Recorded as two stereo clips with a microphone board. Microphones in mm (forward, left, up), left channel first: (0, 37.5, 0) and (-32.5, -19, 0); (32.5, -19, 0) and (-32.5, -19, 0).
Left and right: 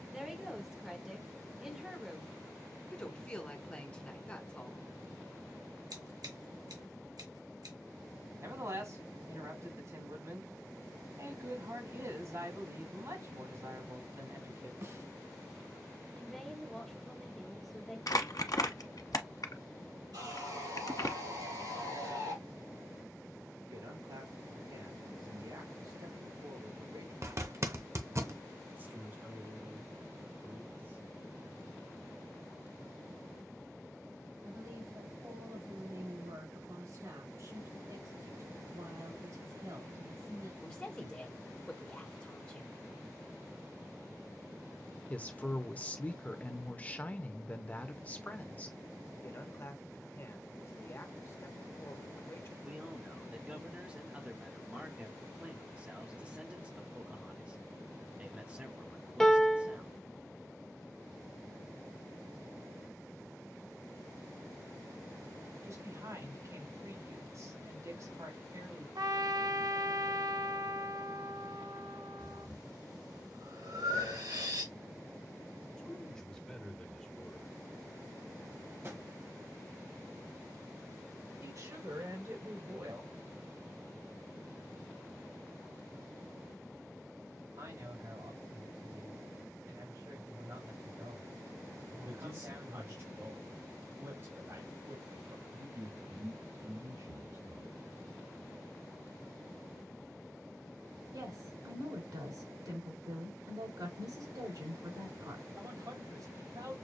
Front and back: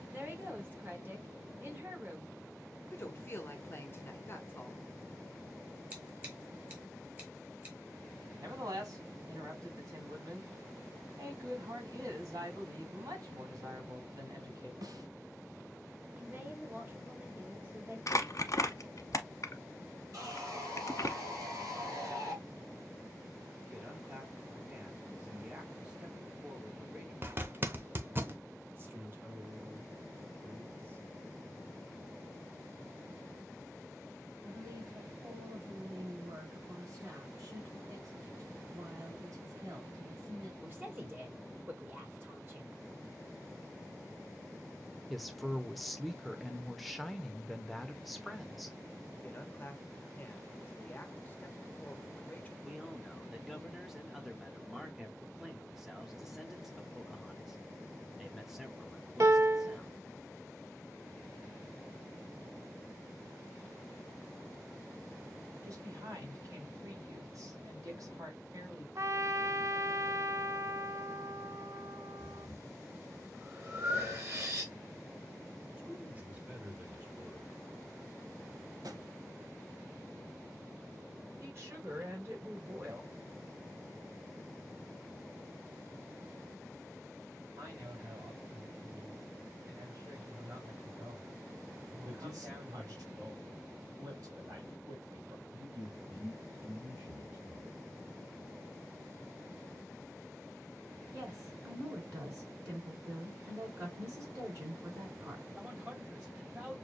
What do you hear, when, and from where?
0.1 s a woman speaking: 165° left, 1.3 m
2.9 s a woman speaking: 5° right, 1.6 m
5.9 s scissors: 115° right, 2.5 m
8.4 s a man speaking: 160° right, 2.5 m
14.8 s a snare drum: 170° right, 0.9 m
16.1 s a woman speaking: 145° left, 1.6 m
18.1 s crumpling: 35° left, 0.7 m
20.1 s sawing: 135° right, 3 m
23.7 s a man speaking: 115° right, 3 m
27.2 s a zipper: 135° right, 0.8 m
28.7 s a man speaking: 160° right, 1.8 m
34.4 s a woman speaking: 145° right, 3.5 m
40.6 s a woman speaking: 130° left, 1.8 m
45.1 s a woman speaking: 90° left, 0.8 m
49.2 s a man speaking: 50° left, 1.0 m
52.6 s a man speaking: 105° right, 1.2 m
59.2 s a piano: 145° left, 0.6 m
65.6 s a woman speaking: 150° right, 2.5 m
69.0 s a trumpet: 135° right, 0.6 m
72.2 s breathing: 125° right, 2.5 m
75.8 s a man speaking: 135° left, 1.6 m
78.8 s a drawer: 170° right, 0.9 m
81.4 s a woman speaking: 135° right, 2.5 m
87.6 s a man speaking: 145° right, 3 m
92.0 s a man speaking: 150° right, 2.5 m
95.5 s a man speaking: 120° right, 3 m
101.1 s a woman speaking: 135° right, 3.5 m
105.6 s a man speaking: 130° right, 3 m